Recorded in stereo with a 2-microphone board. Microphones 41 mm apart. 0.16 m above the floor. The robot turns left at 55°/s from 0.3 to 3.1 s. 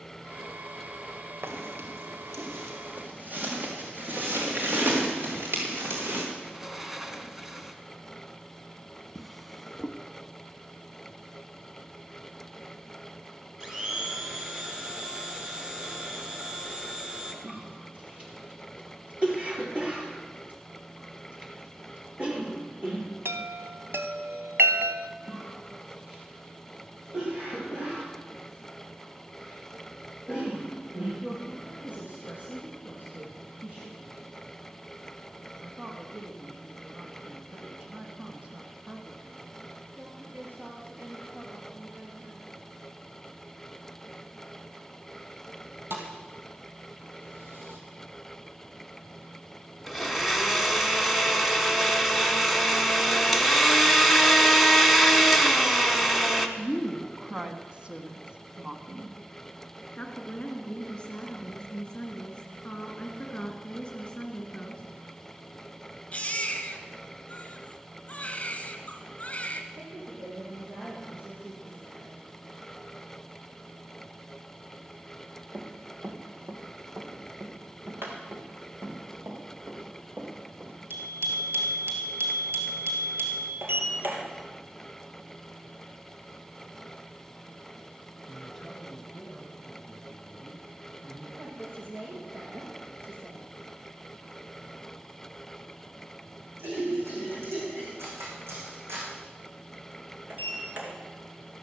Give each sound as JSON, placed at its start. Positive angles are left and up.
{"t": 1.4, "sound": "footsteps", "side_deg": -70, "distance_m": 4.0}
{"t": 6.4, "sound": "a sliding door", "side_deg": -5, "distance_m": 1.0}
{"t": 9.2, "sound": "a drawer", "side_deg": 5, "distance_m": 0.5}
{"t": 13.6, "sound": "a blender", "side_deg": -20, "distance_m": 2.5}
{"t": 17.4, "sound": "a cough", "side_deg": -35, "distance_m": 4.0}
{"t": 23.2, "sound": "a chime", "side_deg": -75, "distance_m": 0.8}
{"t": 25.3, "sound": "a cough", "side_deg": -40, "distance_m": 6.0}
{"t": 31.2, "sound": "a woman speaking", "side_deg": -35, "distance_m": 4.0}
{"t": 35.6, "sound": "a woman speaking", "side_deg": -25, "distance_m": 1.6}
{"t": 40.0, "sound": "a woman speaking", "side_deg": -55, "distance_m": 3.0}
{"t": 45.9, "sound": "a thud", "side_deg": -65, "distance_m": 2.5}
{"t": 49.9, "sound": "a blender", "side_deg": 0, "distance_m": 1.2}
{"t": 56.6, "sound": "a woman speaking", "side_deg": -25, "distance_m": 1.3}
{"t": 60.0, "sound": "a woman speaking", "side_deg": 25, "distance_m": 2.5}
{"t": 66.1, "sound": "a baby crying", "side_deg": 35, "distance_m": 1.7}
{"t": 69.7, "sound": "a woman speaking", "side_deg": -40, "distance_m": 4.0}
{"t": 75.5, "sound": "running footsteps", "side_deg": -50, "distance_m": 2.5}
{"t": 80.9, "sound": "a bicycle bell", "side_deg": -65, "distance_m": 2.5}
{"t": 83.6, "sound": "a sliding door", "side_deg": -65, "distance_m": 3.0}
{"t": 88.3, "sound": "a man speaking", "side_deg": 0, "distance_m": 2.0}
{"t": 91.4, "sound": "a woman speaking", "side_deg": -70, "distance_m": 7.0}
{"t": 96.6, "sound": "a splash", "side_deg": -80, "distance_m": 9.5}
{"t": 98.0, "sound": "cutlery clinking", "side_deg": -80, "distance_m": 6.0}
{"t": 100.3, "sound": "a sliding door", "side_deg": -45, "distance_m": 2.5}